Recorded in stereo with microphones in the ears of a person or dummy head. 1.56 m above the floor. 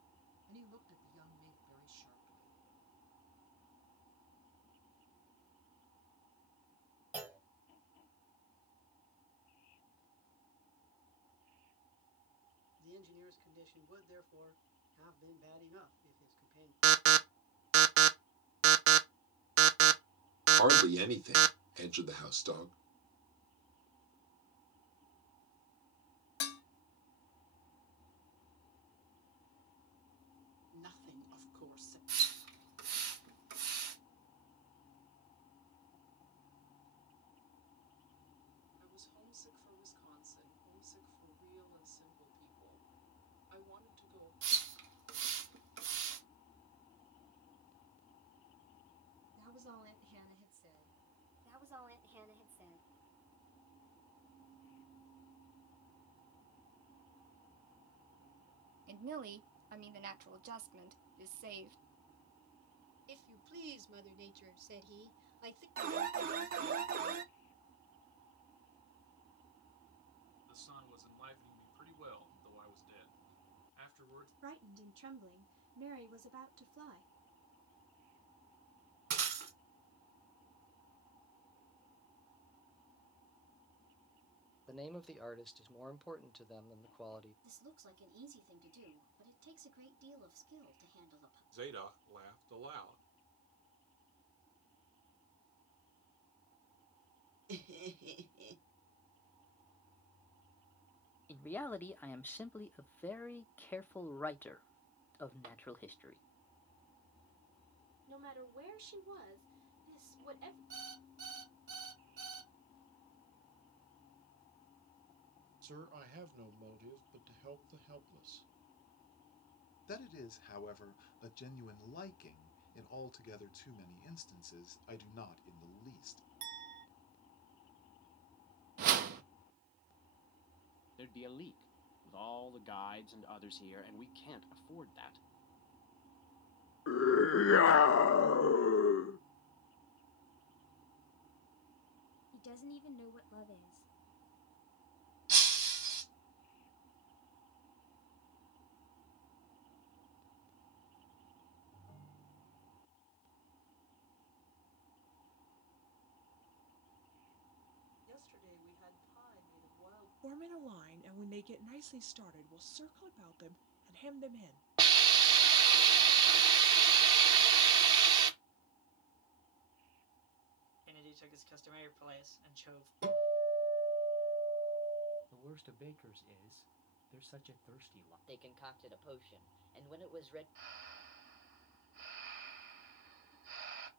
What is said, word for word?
And he looked at the young mink very sharply. The engineer's condition would, therefore, have been bad enough if his companion... Hardly anything, answered the house dog. Nothing, of course. I was homesick for Wisconsin, homesick for real and simple people. I wanted to go... That was all Aunt Hannah had said. That was all Aunt Hannah had said. And Millie, I mean the natural adjustment, is saved. If you please, Mother Nature, said he, I think... The sun was enlivening me pretty well, though I was dead. Afterwards... Frightened and trembling, Mary was about to fly. The name of the artist is more important to them than the quality. This looks like an easy thing to do, but it takes a great deal of skill to handle a... Zadok laughed aloud. In reality, I am simply a very careful writer of natural history. No matter where she was, this, whatever... Sir, I have no motive but to help the helpless. That it is, however, a genuine liking in altogether too many instances, I do not in the least. There'd be a leak with all the guides and others here, and we can't afford that. He doesn't even know what love is. Yesterday we had pie made of wild... Form in a line, and when they get nicely started, we'll circle about them and hem them in. Kennedy took his customary place and chove. The worst of bakers is, they're such a thirsty lot. They concocted a potion, and when it was ready...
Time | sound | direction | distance
0.5 | a woman speaking | 70° right (ahead or behind) | 1.9 m
7.1 | a clunk | 5° right (ahead or behind) | 1.0 m
12.8 | a man speaking | 75° right (ahead or behind) | 1.9 m
16.8 | an alarm | 75° right (ahead or behind) | 0.8 m
20.6 | a man speaking | 80° right | 2 m
26.4 | dishes clattering | 50° left (ahead or behind) | 1.0 m
30.7 | a woman speaking | 80° right | 2 m
32.1 | a splash | 70° right (ahead or behind) | 3.5 m
38.8 | a woman speaking | 80° right | 3 m
44.4 | a splash | 70° right (ahead or behind) | 1.6 m
49.4 | a woman speaking | 75° right (ahead or behind) | 2.5 m
51.5 | a woman speaking | 15° right (ahead or behind) | 0.7 m
58.9 | a woman speaking | 50° right (ahead or behind) | 0.8 m
63.1 | a woman speaking | 55° right (ahead or behind) | 1.2 m
65.8 | an alarm | 55° right (ahead or behind) | 0.7 m
70.5 | a man speaking | 85° right | 3 m
74.4 | a woman speaking | 70° right (ahead or behind) | 2.5 m
79.1 | breaking glass | 60° right (ahead or behind) | 3 m
84.7 | a man speaking | 5° right (ahead or behind) | 0.7 m
87.4 | a woman speaking | 75° right (ahead or behind) | 3 m
91.5 | a man speaking | 75° right (ahead or behind) | 1.5 m
97.5 | laughter | 75° right (ahead or behind) | 1.5 m
101.3 | a man speaking | 10° left (ahead or behind) | 0.5 m
105.4 | a drawer | 45° right (ahead or behind) | 1.1 m
108.1 | a woman speaking | 90° right | 2.5 m
110.7 | an alarm clock | 70° right (ahead or behind) | 3.5 m
115.6 | a man speaking | 50° right (ahead or behind) | 1.2 m
119.9 | a man speaking | 55° left (ahead or behind) | 1.1 m
126.4 | a clink | 50° right (ahead or behind) | 1.0 m
128.8 | a whoosh | 45° right (ahead or behind) | 0.6 m
131.0 | a man speaking | 30° left (ahead or behind) | 0.6 m
136.9 | a scream | 75° left (ahead or behind) | 0.5 m
142.3 | a woman speaking | 70° left (ahead or behind) | 0.6 m
145.3 | breaking glass | 50° right (ahead or behind) | 1.9 m
151.7 | a ringtone | 40° left (ahead or behind) | 1.4 m
158.1 | a woman speaking | 85° right | 2.5 m
160.2 | a woman speaking | 35° right (ahead or behind) | 0.6 m
164.8 | a hiss | 25° right (ahead or behind) | 0.8 m
170.9 | a man speaking | 75° right (ahead or behind) | 1.8 m
173.0 | a guitar | 50° right (ahead or behind) | 1.9 m
175.3 | a man speaking | 15° right (ahead or behind) | 0.8 m
178.3 | a man speaking | 5° right (ahead or behind) | 0.9 m
180.6 | breathing | 60° right (ahead or behind) | 1.5 m